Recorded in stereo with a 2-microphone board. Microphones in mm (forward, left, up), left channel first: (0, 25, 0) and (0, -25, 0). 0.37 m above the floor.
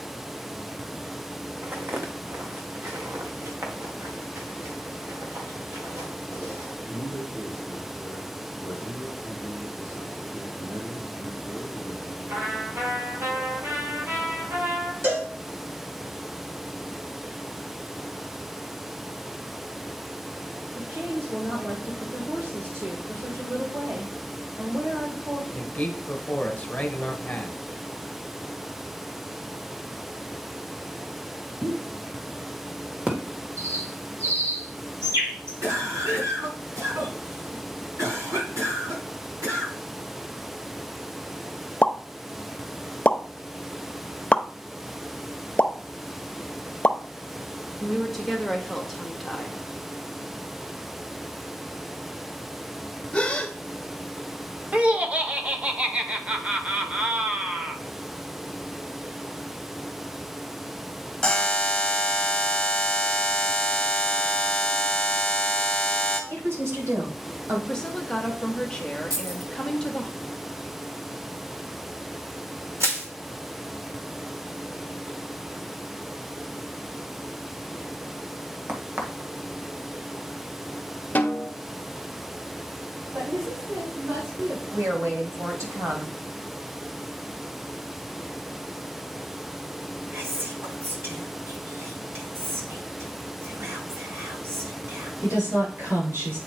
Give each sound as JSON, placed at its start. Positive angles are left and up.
{"t": 1.6, "sound": "footsteps", "side_deg": -40, "distance_m": 1.3}
{"t": 6.8, "sound": "a man speaking", "side_deg": -50, "distance_m": 2.5}
{"t": 12.3, "sound": "a trumpet", "side_deg": -60, "distance_m": 4.0}
{"t": 15.0, "sound": "a cowbell", "side_deg": -50, "distance_m": 3.0}
{"t": 20.8, "sound": "a woman speaking", "side_deg": -45, "distance_m": 2.0}
{"t": 25.5, "sound": "a man speaking", "side_deg": 25, "distance_m": 1.2}
{"t": 31.6, "sound": "a pop", "side_deg": -20, "distance_m": 1.4}
{"t": 33.6, "sound": "a bird", "side_deg": -65, "distance_m": 2.5}
{"t": 35.6, "sound": "a cough", "side_deg": -75, "distance_m": 3.0}
{"t": 41.8, "sound": "a pop", "side_deg": 30, "distance_m": 0.8}
{"t": 47.8, "sound": "a woman speaking", "side_deg": 5, "distance_m": 1.2}
{"t": 53.1, "sound": "a gasp", "side_deg": 25, "distance_m": 0.9}
{"t": 54.7, "sound": "laughter", "side_deg": -25, "distance_m": 0.8}
{"t": 61.2, "sound": "a buzzer", "side_deg": 15, "distance_m": 1.4}
{"t": 66.3, "sound": "a woman speaking", "side_deg": -60, "distance_m": 2.5}
{"t": 67.7, "sound": "a woman speaking", "side_deg": 15, "distance_m": 1.1}
{"t": 69.1, "sound": "keys jangling", "side_deg": -75, "distance_m": 2.0}
{"t": 72.8, "sound": "crushing", "side_deg": -65, "distance_m": 3.0}
{"t": 78.7, "sound": "a crack", "side_deg": -45, "distance_m": 1.4}
{"t": 81.2, "sound": "a snare drum", "side_deg": 35, "distance_m": 0.9}
{"t": 83.1, "sound": "a woman speaking", "side_deg": -70, "distance_m": 4.0}
{"t": 84.7, "sound": "a woman speaking", "side_deg": -60, "distance_m": 2.0}
{"t": 90.1, "sound": "whispering", "side_deg": -60, "distance_m": 1.5}
{"t": 95.2, "sound": "a woman speaking", "side_deg": -65, "distance_m": 5.0}